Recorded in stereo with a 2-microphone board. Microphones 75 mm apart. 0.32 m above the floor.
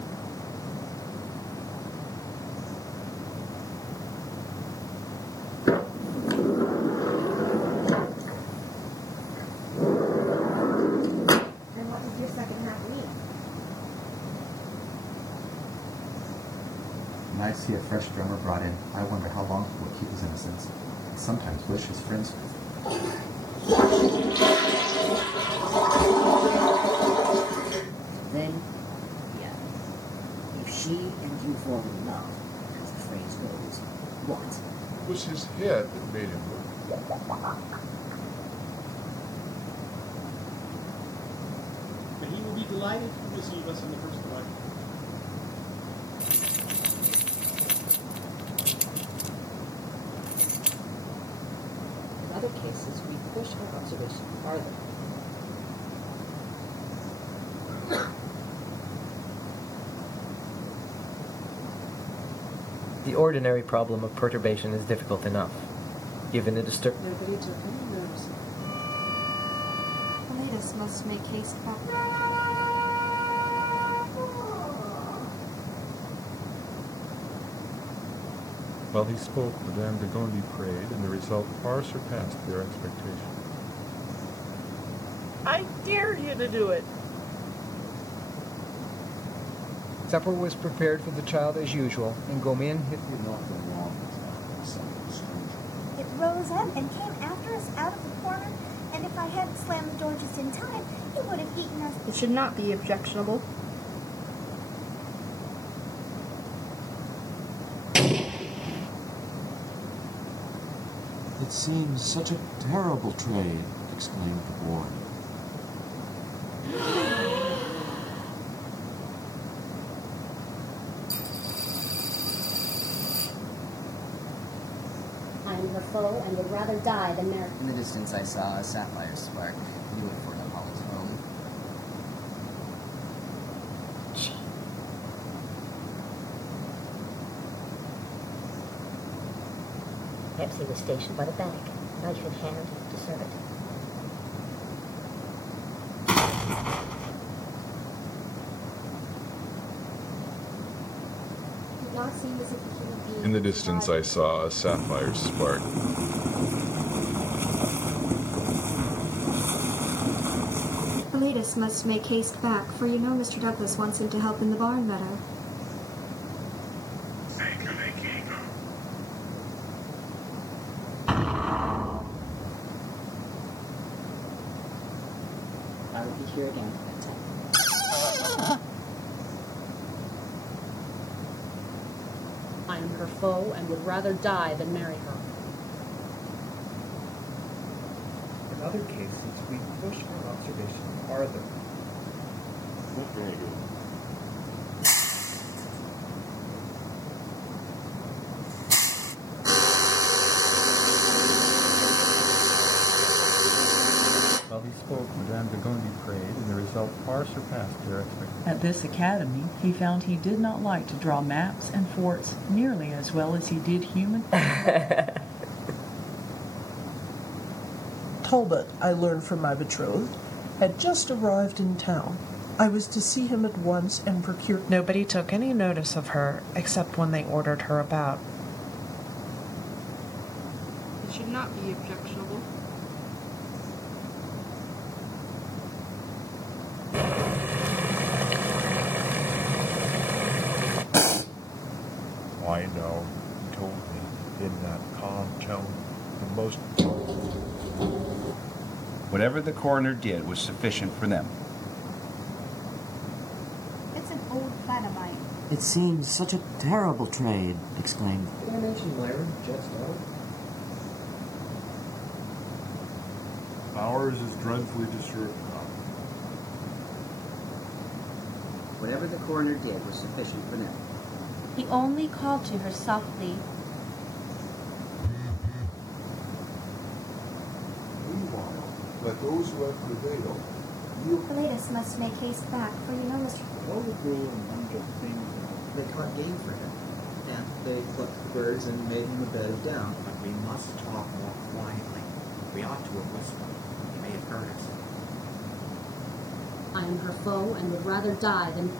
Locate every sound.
5.7 s a sliding door: 55° left (ahead or behind), 3 m
11.8 s a woman speaking: 55° right (ahead or behind), 4 m
17.3 s a man speaking: 55° right (ahead or behind), 2.5 m
21.5 s a toilet flushing: 65° left (ahead or behind), 9.5 m
28.1 s a man speaking: 40° right (ahead or behind), 5.5 m
35.0 s a man speaking: 5° right (ahead or behind), 1.5 m
36.9 s a pop: 80° right, 4.5 m
42.2 s a man speaking: 75° left (ahead or behind), 4.5 m
46.2 s keys jangling: 15° right (ahead or behind), 0.5 m
52.2 s a man speaking: 70° right (ahead or behind), 7 m
57.7 s a sneeze: 60° left (ahead or behind), 4 m
63.0 s a man speaking: 20° left (ahead or behind), 1.3 m
67.0 s a woman speaking: 80° left, 5.5 m
68.6 s a violin: 80° left, 3.5 m
70.3 s a woman speaking: 60° right (ahead or behind), 2 m
71.9 s a flute: 80° left, 5.5 m
74.1 s a squeak: 70° left (ahead or behind), 10 m
78.9 s a man speaking: centre (ahead or behind), 0.9 m
85.5 s a woman speaking: 35° right (ahead or behind), 1.1 m
90.1 s a man speaking: 15° right (ahead or behind), 0.9 m
93.1 s a man speaking: 70° left (ahead or behind), 6 m
96.0 s a woman speaking: 30° left (ahead or behind), 2 m
102.1 s a woman speaking: 35° right (ahead or behind), 1.3 m
108.0 s an explosion: 10° right (ahead or behind), 2.5 m
111.4 s a man speaking: 60° right (ahead or behind), 2.5 m
116.6 s a gasp: 25° left (ahead or behind), 7 m
121.1 s a dropped coin: 45° left (ahead or behind), 4 m
125.5 s a woman speaking: 40° right (ahead or behind), 6.5 m
127.6 s a man speaking: 55° left (ahead or behind), 2 m
134.1 s whispering: 20° left (ahead or behind), 1.1 m
140.4 s a woman speaking: 15° right (ahead or behind), 1.4 m
146.1 s an explosion: 15° left (ahead or behind), 3 m
151.8 s a woman speaking: 80° right, 6.5 m
153.2 s a man speaking: 15° left (ahead or behind), 0.9 m
154.7 s boiling: 35° right (ahead or behind), 1.8 m
161.1 s a woman speaking: 65° right (ahead or behind), 3 m
167.3 s whispering: 40° right (ahead or behind), 5 m
171.1 s an explosion: 10° right (ahead or behind), 4 m
175.9 s a man speaking: 75° right (ahead or behind), 8 m
177.5 s a cupboard door: 60° left (ahead or behind), 0.5 m
182.7 s a woman speaking: 15° right (ahead or behind), 1.2 m
188.5 s a man speaking: 25° right (ahead or behind), 5 m
193.0 s a rattle: 45° left (ahead or behind), 0.9 m
199.4 s a drill: 50° right (ahead or behind), 3.5 m
204.5 s a man speaking: 20° left (ahead or behind), 1.5 m
208.5 s a woman speaking: 15° left (ahead or behind), 2 m
214.3 s laughter: 10° right (ahead or behind), 0.9 m
218.2 s a woman speaking: 45° left (ahead or behind), 1.4 m
224.7 s a woman speaking: 10° left (ahead or behind), 1.2 m
231.0 s a woman speaking: 15° right (ahead or behind), 2.5 m
236.9 s boiling: 30° right (ahead or behind), 1.1 m
240.9 s breathing: 35° left (ahead or behind), 1.7 m
242.4 s a man speaking: 25° right (ahead or behind), 1.0 m
246.8 s a sliding door: 85° right, 1.4 m
249.1 s a man speaking: 5° left (ahead or behind), 1.5 m
253.9 s a woman speaking: 40° left (ahead or behind), 2 m
255.5 s a man speaking: 40° right (ahead or behind), 2 m
258.4 s a man speaking: 40° left (ahead or behind), 6 m
263.7 s a man speaking: 35° left (ahead or behind), 1.9 m
268.8 s a man speaking: 55° left (ahead or behind), 3 m
271.6 s a woman speaking: 10° right (ahead or behind), 2.5 m
275.0 s a phone buzzing: 10° left (ahead or behind), 0.9 m
278.0 s a man speaking: 50° left (ahead or behind), 9.5 m
281.3 s a woman speaking: 50° right (ahead or behind), 2.0 m
283.6 s a man speaking: 35° right (ahead or behind), 5 m
285.7 s a man speaking: 70° left (ahead or behind), 4.5 m
290.0 s a man speaking: 20° left (ahead or behind), 5 m
296.7 s a woman speaking: 65° left (ahead or behind), 3.5 m